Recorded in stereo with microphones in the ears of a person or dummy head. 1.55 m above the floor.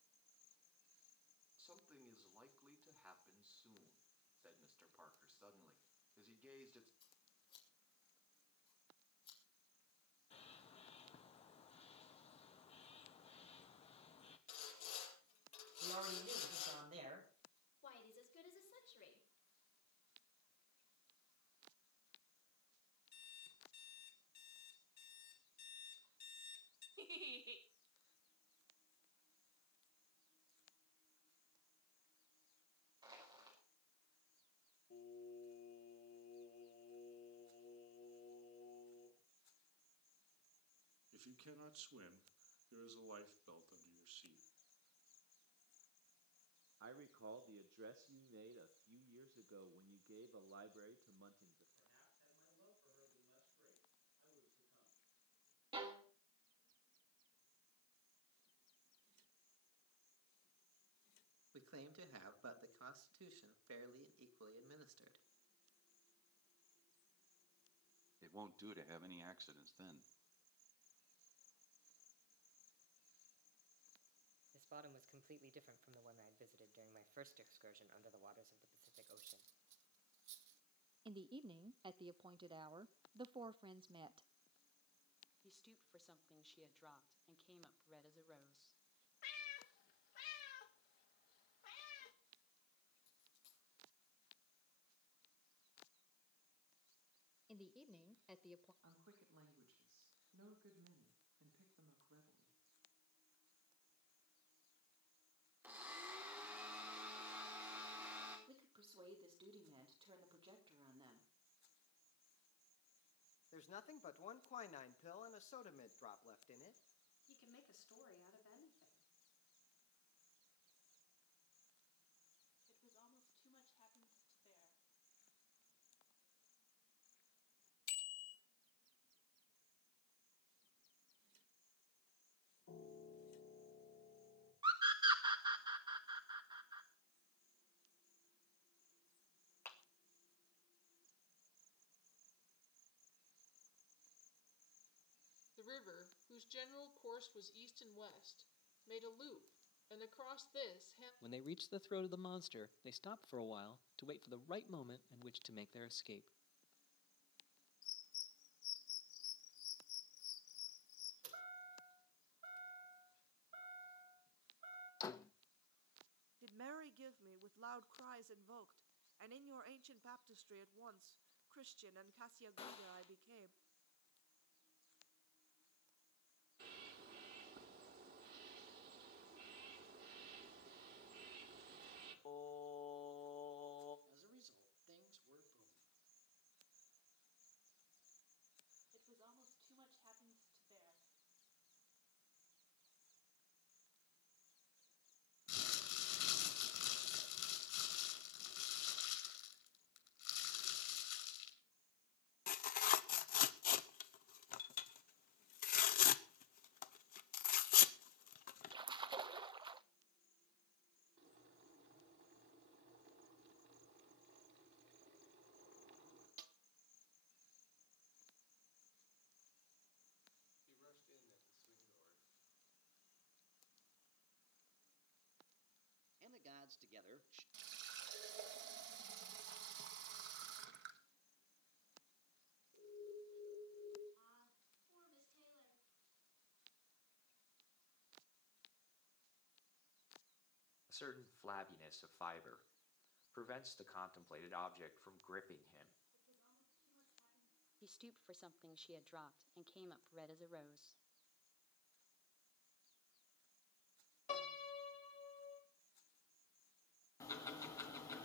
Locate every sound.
1.6 s a man speaking: 5° right (ahead or behind), 4 m
7.0 s scissors: 30° left (ahead or behind), 4 m
10.3 s a bird: 30° left (ahead or behind), 1.2 m
14.5 s sawing: 45° left (ahead or behind), 7 m
15.8 s a man speaking: 45° right (ahead or behind), 7.5 m
17.8 s a woman speaking: 50° left (ahead or behind), 7 m
23.1 s an alarm clock: 50° left (ahead or behind), 3 m
27.0 s a giggle: 20° right (ahead or behind), 1.5 m
33.0 s crushing: 25° right (ahead or behind), 6 m
34.9 s singing: 55° left (ahead or behind), 5.5 m
41.1 s a man speaking: 90° right, 2 m
46.8 s a man speaking: 65° right (ahead or behind), 1.2 m
51.8 s a man speaking: 85° right, 9.5 m
55.7 s a violin: 30° right (ahead or behind), 2 m
61.5 s a man speaking: 90° right, 2.0 m
68.2 s a man speaking: 15° right (ahead or behind), 0.7 m
74.5 s a man speaking: 50° right (ahead or behind), 1.2 m
78.8 s cutlery clinking: 55° right (ahead or behind), 1.0 m
81.0 s a woman speaking: 20° right (ahead or behind), 0.6 m
85.4 s a woman speaking: centre (ahead or behind), 1.3 m
89.2 s a cat meowing: 50° left (ahead or behind), 1.2 m
93.1 s a dropped coin: 35° left (ahead or behind), 7 m
97.5 s a woman speaking: centre (ahead or behind), 1.1 m
98.8 s a woman speaking: 75° right (ahead or behind), 3 m
105.6 s a blender: 10° right (ahead or behind), 4.5 m
108.5 s a woman speaking: 30° right (ahead or behind), 3.5 m
113.5 s a man speaking: 40° left (ahead or behind), 1.5 m
117.3 s a woman speaking: 85° left, 4 m
122.7 s a woman speaking: 35° left (ahead or behind), 4 m
127.9 s a bicycle bell: 75° left (ahead or behind), 3 m
132.7 s a piano: 70° left (ahead or behind), 4 m
134.6 s a scream: 25° right (ahead or behind), 1.7 m
139.7 s a clap: 10° left (ahead or behind), 2.0 m
145.6 s a woman speaking: 30° left (ahead or behind), 1.1 m
151.2 s a man speaking: 25° left (ahead or behind), 0.5 m
157.8 s a bird: 80° left, 1.6 m
161.2 s a chime: 45° right (ahead or behind), 2.5 m
165.0 s a door slam: 20° left (ahead or behind), 0.8 m
166.4 s a woman speaking: 70° right (ahead or behind), 0.6 m
172.6 s a gunshot: 30° left (ahead or behind), 1.7 m
176.6 s a bird: 50° right (ahead or behind), 1.7 m
182.2 s singing: 35° left (ahead or behind), 1.7 m
184.1 s a man speaking: 70° right (ahead or behind), 2 m
188.9 s a woman speaking: 30° right (ahead or behind), 3.5 m
195.5 s crumpling: 75° left (ahead or behind), 4.5 m
202.5 s tearing paper: 45° left (ahead or behind), 0.7 m
208.7 s a splash: 25° right (ahead or behind), 0.5 m
211.2 s boiling: 55° right (ahead or behind), 2.5 m
216.4 s a snare drum: 50° right (ahead or behind), 1.1 m
220.7 s a man speaking: 70° left (ahead or behind), 6.5 m
226.2 s a man speaking: 40° right (ahead or behind), 1.0 m
227.5 s a running tap: 60° right (ahead or behind), 1.2 m
232.7 s an alarm: 85° right, 7.5 m
234.2 s a woman speaking: 85° right, 8.5 m
240.9 s a man speaking: 15° left (ahead or behind), 1.8 m
246.1 s a woman speaking: 80° right, 9.5 m
247.8 s a woman speaking: 5° right (ahead or behind), 0.7 m
254.3 s a piano: 35° left (ahead or behind), 4 m
257.2 s ticking: 15° left (ahead or behind), 2 m